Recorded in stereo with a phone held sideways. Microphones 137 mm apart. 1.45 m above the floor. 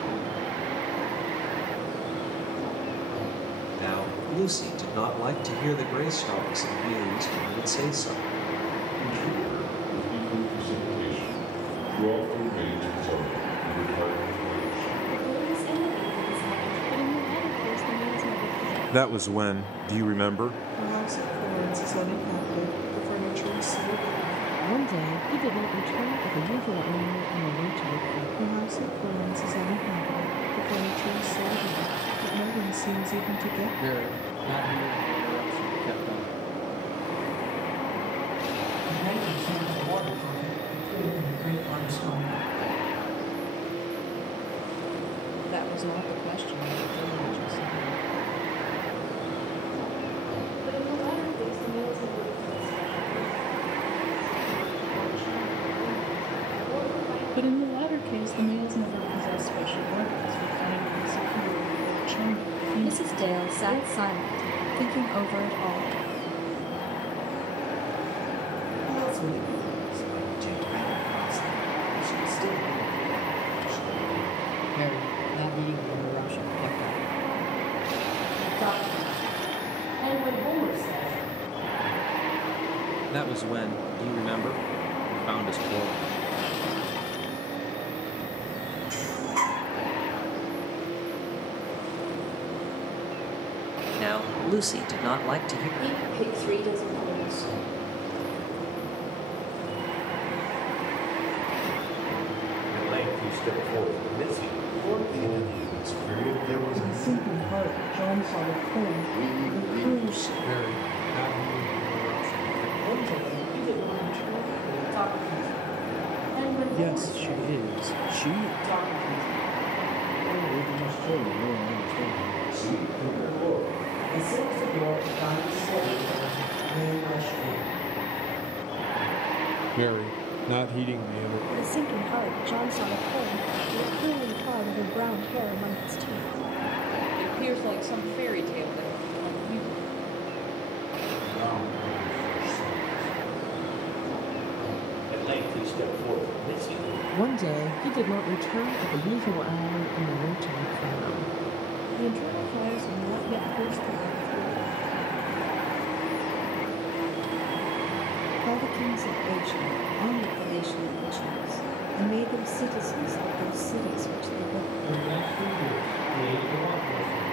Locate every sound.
3.8 s a man speaking: 25° left (ahead or behind), 3.5 m
9.0 s a man speaking: 60° right (ahead or behind), 5.5 m
15.1 s a woman speaking: 50° right (ahead or behind), 8 m
16.9 s a woman speaking: 50° left (ahead or behind), 0.7 m
18.9 s a man speaking: 20° right (ahead or behind), 0.6 m
20.8 s a woman speaking: 55° left (ahead or behind), 4 m
24.6 s a woman speaking: 45° left (ahead or behind), 0.6 m
28.4 s a woman speaking: 70° right (ahead or behind), 0.9 m
33.8 s a man speaking: 30° right (ahead or behind), 1.5 m
38.9 s a man speaking: 45° right (ahead or behind), 10 m
45.5 s a woman speaking: 70° left (ahead or behind), 1.9 m
50.7 s a woman speaking: 10° right (ahead or behind), 6 m
57.4 s a woman speaking: 75° right (ahead or behind), 2 m
62.8 s a woman speaking: 30° right (ahead or behind), 1.5 m
68.9 s a man speaking: 35° right (ahead or behind), 4.5 m
74.8 s a man speaking: 60° left (ahead or behind), 1.1 m
78.6 s a man speaking: 30° right (ahead or behind), 7.5 m
83.1 s a man speaking: 5° left (ahead or behind), 0.6 m
88.9 s breathing: 30° right (ahead or behind), 6.5 m
94.0 s a man speaking: centre (ahead or behind), 1.6 m
95.8 s a woman speaking: 60° right (ahead or behind), 5 m
102.7 s a man speaking: 15° right (ahead or behind), 4.5 m
104.8 s a man speaking: 15° right (ahead or behind), 6 m
106.8 s a woman speaking: 5° right (ahead or behind), 2 m
109.1 s a man speaking: 90° right, 3 m
110.4 s a man speaking: 20° left (ahead or behind), 3.5 m
112.8 s a woman speaking: 70° right (ahead or behind), 6.5 m
114.9 s a man speaking: 15° right (ahead or behind), 7 m
116.7 s a woman speaking: 75° right (ahead or behind), 0.8 m
118.6 s a man speaking: 60° right (ahead or behind), 5.5 m
120.3 s a man speaking: 50° left (ahead or behind), 1.7 m
122.5 s a man speaking: 70° right (ahead or behind), 7 m
124.1 s a woman speaking: 35° right (ahead or behind), 8.5 m
129.8 s a man speaking: 65° right (ahead or behind), 0.7 m
131.5 s a woman speaking: 40° right (ahead or behind), 1.2 m
137.2 s a woman speaking: 80° right, 2.5 m
141.2 s a man speaking: 60° right (ahead or behind), 8.5 m
145.1 s a man speaking: 50° right (ahead or behind), 6 m
147.1 s a woman speaking: 30° left (ahead or behind), 1.4 m
152.0 s a woman speaking: 85° right, 2 m
158.4 s a woman speaking: 50° right (ahead or behind), 2.5 m
164.8 s a man speaking: 45° right (ahead or behind), 8 m